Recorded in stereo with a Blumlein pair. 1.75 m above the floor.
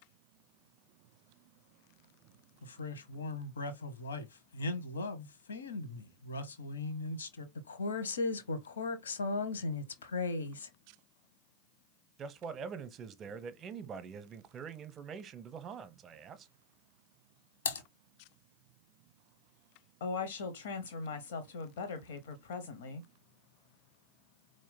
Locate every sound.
2.6 s a man speaking: 70° left, 1.0 m
7.5 s a woman speaking: 70° left, 0.9 m
12.2 s a man speaking: 25° right, 0.7 m
17.6 s typing on a keyboard: 70° left, 1.0 m
20.0 s a woman speaking: 60° left, 0.7 m